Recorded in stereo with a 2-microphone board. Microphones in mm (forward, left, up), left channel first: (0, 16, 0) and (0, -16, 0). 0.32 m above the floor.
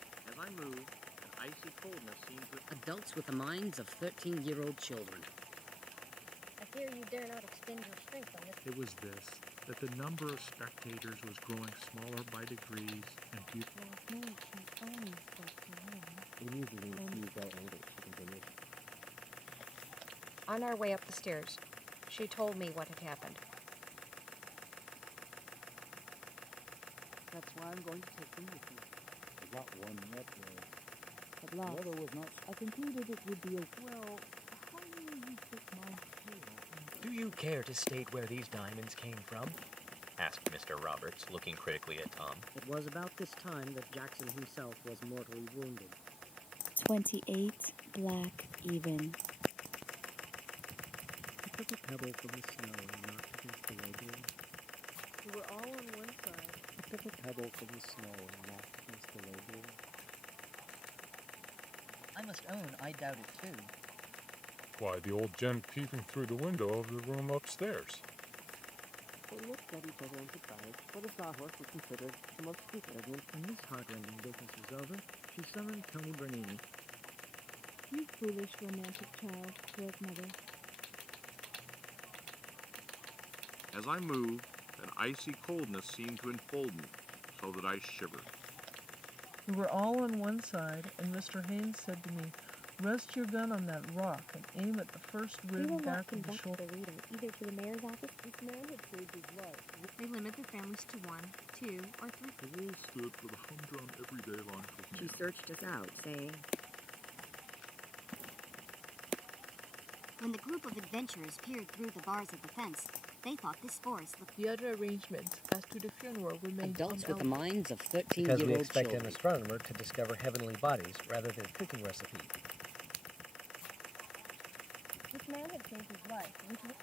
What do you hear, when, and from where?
0.2 s a man speaking: 45° left (ahead or behind)
2.7 s a man speaking: 15° right (ahead or behind)
6.6 s a woman speaking: 30° right (ahead or behind)
8.7 s a man speaking: 25° left (ahead or behind)
13.8 s a woman speaking: 20° left (ahead or behind)
16.4 s a man speaking: 80° left
20.5 s a woman speaking: 20° left (ahead or behind)
27.3 s a man speaking: 40° left (ahead or behind)
29.4 s a man speaking: 80° left
31.4 s a woman speaking: 40° left (ahead or behind)
33.8 s a woman speaking: 60° left (ahead or behind)
37.0 s a man speaking: 25° right (ahead or behind)
42.5 s a man speaking: 5° left (ahead or behind)
46.8 s a woman speaking: 75° left (ahead or behind)
51.5 s a man speaking: 30° left (ahead or behind)
55.2 s a woman speaking: 70° left (ahead or behind)
56.8 s a man speaking: 30° left (ahead or behind)
62.1 s a man speaking: 30° right (ahead or behind)
64.8 s a man speaking: 20° left (ahead or behind)
69.3 s a man speaking: 65° left (ahead or behind)
73.3 s a man speaking: 50° left (ahead or behind)
77.9 s a woman speaking: 50° left (ahead or behind)
83.7 s a man speaking: 25° left (ahead or behind)
89.5 s a woman speaking: 35° right (ahead or behind)
95.6 s a woman speaking: 65° left (ahead or behind)
98.2 s a woman speaking: 65° left (ahead or behind)
100.0 s a woman speaking: 30° left (ahead or behind)
102.4 s a man speaking: 65° left (ahead or behind)
105.0 s a woman speaking: 70° left (ahead or behind)
110.2 s a woman speaking: 5° right (ahead or behind)
114.4 s a woman speaking: 25° right (ahead or behind)
116.6 s a man speaking: 20° right (ahead or behind)
118.2 s a man speaking: 25° left (ahead or behind)
125.1 s a woman speaking: 50° left (ahead or behind)